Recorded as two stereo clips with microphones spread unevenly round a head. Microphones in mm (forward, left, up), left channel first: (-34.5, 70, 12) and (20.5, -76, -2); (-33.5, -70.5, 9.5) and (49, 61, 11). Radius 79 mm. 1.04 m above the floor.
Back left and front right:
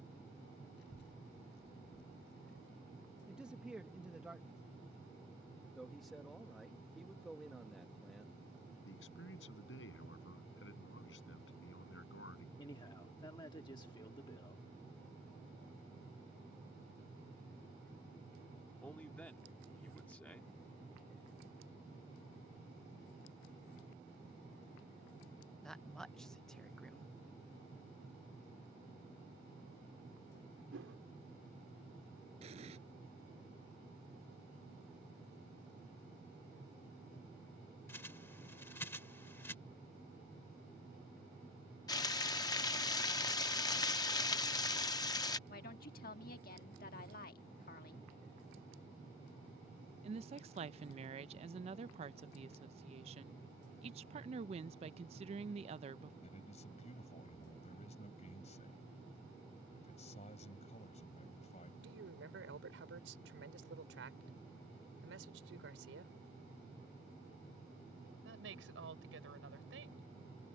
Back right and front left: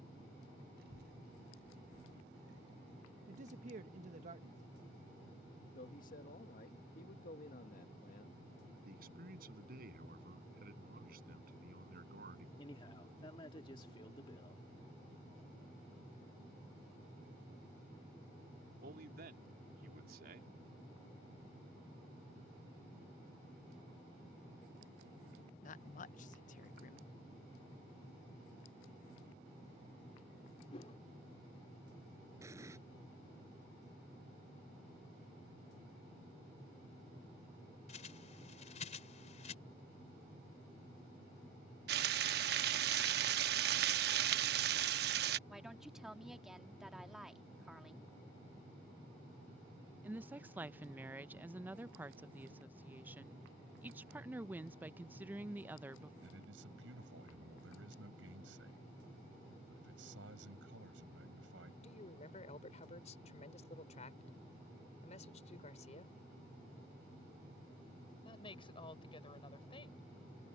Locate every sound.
0.8 s a child speaking: 90° left; by 3.0 s 75° left
3.3 s a man speaking: 15° left
5.8 s a man speaking: 160° right
8.8 s a man speaking: 95° left
12.6 s a man speaking: 175° left
18.8 s a man speaking: 30° left
25.6 s a woman speaking: 160° right
30.7 s a whoosh: 70° right
32.4 s an explosion: 15° right
37.9 s a bird: 175° right
41.9 s frying: 50° left
45.5 s a woman speaking: 145° left
50.0 s a woman speaking: 20° right
56.2 s a man speaking: 60° left
61.8 s a man speaking: 75° right
68.2 s a woman speaking: 65° right